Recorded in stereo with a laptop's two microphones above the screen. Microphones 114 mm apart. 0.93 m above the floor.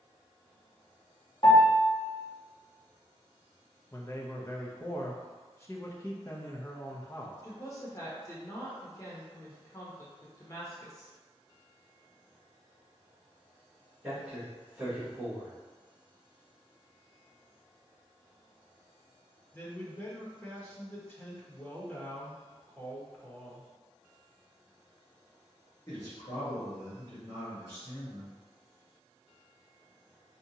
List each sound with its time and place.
1.4 s a piano: 35° left (ahead or behind), 0.9 m
3.9 s a man speaking: 25° left (ahead or behind), 0.7 m
7.4 s a woman speaking: 30° left (ahead or behind), 1.2 m
14.0 s a man speaking: 15° right (ahead or behind), 1.5 m
19.5 s a man speaking: 20° left (ahead or behind), 1.2 m
25.9 s a man speaking: 25° left (ahead or behind), 1.1 m